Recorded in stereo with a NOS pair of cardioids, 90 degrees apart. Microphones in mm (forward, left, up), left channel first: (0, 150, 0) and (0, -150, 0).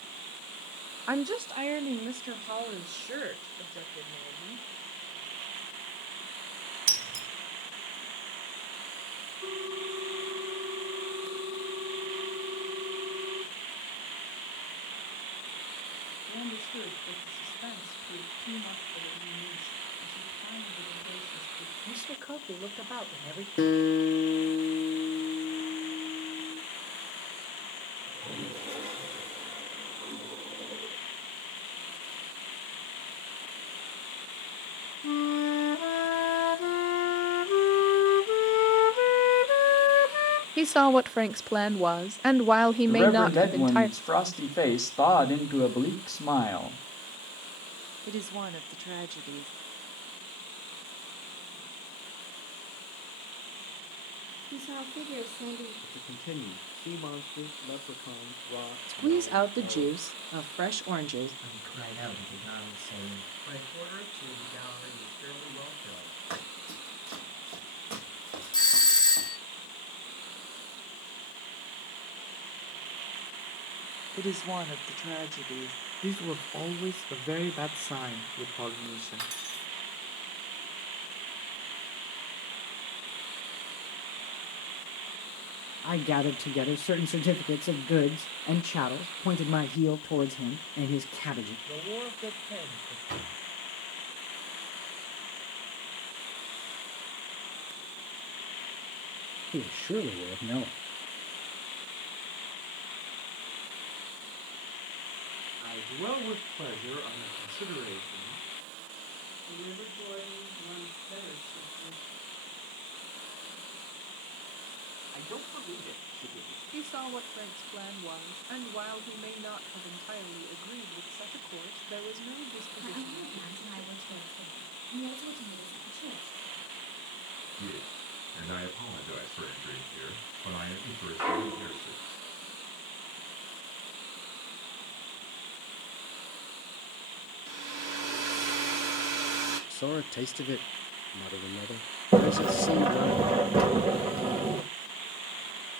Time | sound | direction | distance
1.1 | a woman speaking | 10° right | 0.8 m
6.9 | breaking glass | 45° right | 5 m
9.4 | a ringtone | 15° right | 2.5 m
16.3 | a woman speaking | 55° left | 2.5 m
21.9 | a man speaking | 5° right | 1.9 m
23.6 | a guitar | 40° left | 1.4 m
28.1 | a toilet flushing | 20° right | 2.5 m
35.0 | a flute | 65° left | 0.6 m
40.6 | a woman speaking | straight ahead | 0.5 m
42.9 | a man speaking | 10° left | 2 m
48.0 | a woman speaking | 45° right | 0.7 m
54.5 | a woman speaking | 35° right | 3 m
55.8 | a man speaking | 70° left | 1.6 m
58.9 | a woman speaking | 60° right | 1.3 m
61.4 | a man speaking | 60° right | 9.5 m
63.5 | a woman speaking | 45° right | 6 m
66.3 | running footsteps | 70° right | 8 m
68.5 | a doorbell | 15° left | 1.1 m
74.1 | a woman speaking | 10° right | 1.6 m
76.0 | a man speaking | 5° right | 1.6 m
79.2 | cutlery clinking | 55° right | 3 m
85.8 | a man speaking | 70° left | 0.8 m
91.7 | a man speaking | 5° right | 2.5 m
93.1 | knocking | 45° right | 5 m
99.5 | a man speaking | 5° right | 0.9 m
105.6 | a man speaking | 70° right | 5.5 m
109.5 | a woman speaking | 60° right | 7 m
115.1 | a man speaking | 65° right | 4 m
116.7 | a woman speaking | 60° right | 1.4 m
122.8 | a woman speaking | 65° right | 7.5 m
127.6 | a man speaking | 45° right | 5.5 m
131.2 | a clunk | 10° right | 1.9 m
137.5 | a hair dryer | 60° right | 3 m
139.7 | a man speaking | 40° left | 0.6 m
142.1 | a sliding door | 15° right | 2.0 m